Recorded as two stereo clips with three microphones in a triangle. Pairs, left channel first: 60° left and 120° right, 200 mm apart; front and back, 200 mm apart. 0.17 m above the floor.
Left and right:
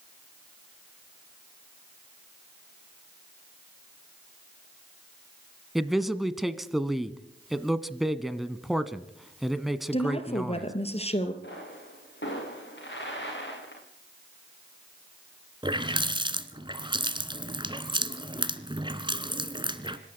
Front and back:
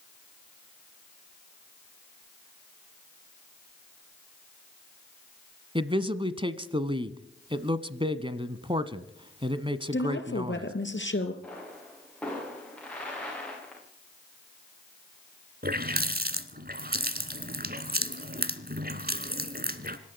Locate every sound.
5.8 s a man speaking: 155° left, 1.2 m
9.9 s a woman speaking: 5° left, 3 m
11.4 s a pop: 85° left, 10 m
15.6 s a running tap: 175° right, 1.4 m